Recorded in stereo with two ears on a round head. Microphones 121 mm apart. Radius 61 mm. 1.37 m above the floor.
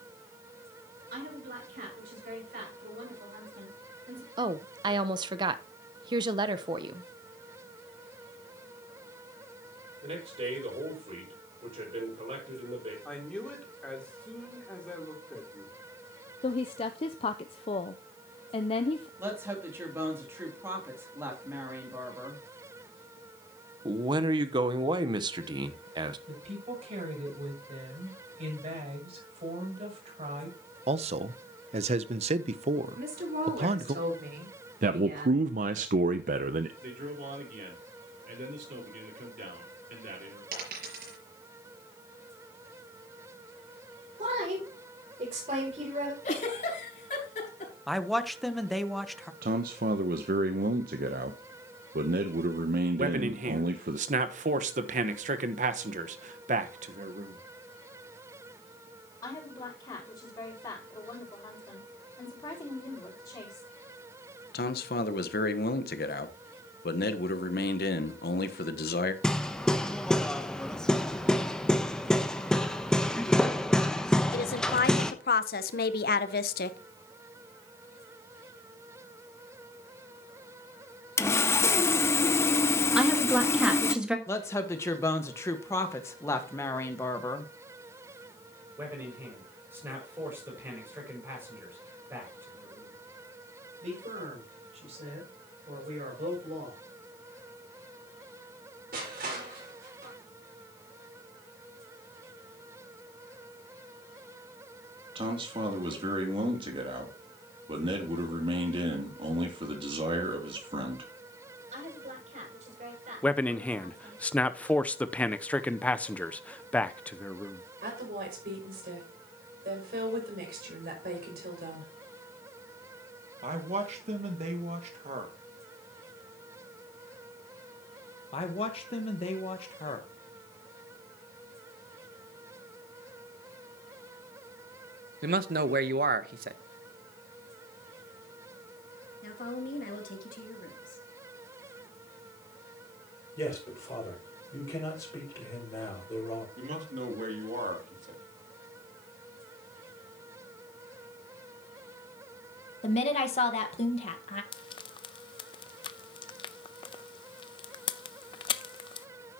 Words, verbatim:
I have a black cat, which is very fat, but a wonderful huntsman. And oh, I almost forgot. Here's a letter for you. The next day, the whole fleet, which had been collected in the bay... I knew it as soon as I looked at you. So he stuffed his pockets full, and then he... Let's hope that your bones are true prophets, laughed Marion Barber. When are you going away, Mister Dean? asked. The people carried it with them in bags formed of tripe. Also, as has been said before, Mister Wallace told me that will yeah. prove my story better than it. They drove on again, and then the snow began to come down, and that interval. Why? Explained Peter. I watched them, and they watched her. Tom's father was very willing to get out, but Ned would have remained Weapon in, in hand. Only for the snap forced the panic-stricken passengers back to their room. I have a black cat, which is very fat, but a wonderful huntsman, and surprisingly nimble at the chase. Tom's father was very willing to get out, but Ned would have remained in, only for the desire... It is implied that the process may be atavistic. I have a black cat, which is very... Let's hope that your bones are true prophets, laughed Marion Barber. Weapon in hand, Snap forced the panic-stricken passengers back to the room. Be firm, she said, or we are both lost. Tom's father was very willing to get out, but Ned would have remained in, only for the desire of his friend. I have a black cat, which is very fat. Weapon in hand, Snap forced the panic-stricken passengers back to their room. Add the whites beaten stiff, then fill with the mixture and let bake until done. I watched them and they watched her. I watched them and they watched her. We must know where you are, he said. Now follow me and I will take you to your rooms. Yes, but Father, you cannot speak to him now. They're wrong. We must know where you are, he said. The minute I saw that plumed hat, I...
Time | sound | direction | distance
1.1 | a woman speaking | 70° right (ahead or behind) | 6 m
4.4 | a woman speaking | 30° right (ahead or behind) | 0.8 m
10.0 | a man speaking | 45° right (ahead or behind) | 5.5 m
13.1 | a man speaking | 10° left (ahead or behind) | 3.5 m
16.4 | a woman speaking | 40° left (ahead or behind) | 0.6 m
19.2 | a woman speaking | 15° right (ahead or behind) | 3 m
23.9 | a man speaking | 30° right (ahead or behind) | 0.9 m
26.3 | a woman speaking | 45° right (ahead or behind) | 6 m
30.9 | a man speaking | 45° right (ahead or behind) | 0.7 m
33.0 | a woman speaking | 75° right (ahead or behind) | 4.5 m
34.8 | a man speaking | 60° right (ahead or behind) | 0.6 m
36.8 | a man speaking | 65° right (ahead or behind) | 4.5 m
40.5 | a dropped coin | 70° right (ahead or behind) | 5.5 m
44.2 | a woman speaking | 45° right (ahead or behind) | 5.5 m
46.2 | a giggle | 55° left (ahead or behind) | 4.5 m
47.9 | a man speaking | centre (ahead or behind) | 0.9 m
49.4 | a man speaking | 70° right (ahead or behind) | 0.8 m
53.0 | a man speaking | 55° right (ahead or behind) | 1.2 m
59.2 | a woman speaking | 30° left (ahead or behind) | 5.5 m
64.5 | a man speaking | 80° left | 1.1 m
69.2 | hammering | 5° left (ahead or behind) | 0.8 m
74.3 | a woman speaking | 80° left | 0.9 m
81.2 | sawing | 20° left (ahead or behind) | 0.6 m
83.0 | a woman speaking | 5° right (ahead or behind) | 1.7 m
84.3 | a woman speaking | 20° left (ahead or behind) | 1.4 m
88.8 | a man speaking | 15° right (ahead or behind) | 5 m
93.8 | a man speaking | 50° right (ahead or behind) | 6.5 m
98.9 | crushing | 70° right (ahead or behind) | 5 m
105.2 | a man speaking | 40° right (ahead or behind) | 3 m
111.7 | a woman speaking | 55° right (ahead or behind) | 7 m
113.2 | a man speaking | 10° left (ahead or behind) | 0.7 m
117.8 | a woman speaking | 75° right (ahead or behind) | 5.5 m
123.4 | a man speaking | 50° right (ahead or behind) | 1.9 m
128.3 | a man speaking | 45° left (ahead or behind) | 1.2 m
135.2 | a man speaking | 70° right (ahead or behind) | 0.8 m
139.2 | a woman speaking | 65° left (ahead or behind) | 3 m
143.4 | a man speaking | 25° left (ahead or behind) | 5 m
146.6 | a man speaking | 55° right (ahead or behind) | 2.5 m
152.8 | a woman speaking | 45° left (ahead or behind) | 1.5 m
154.5 | frying | 35° left (ahead or behind) | 0.5 m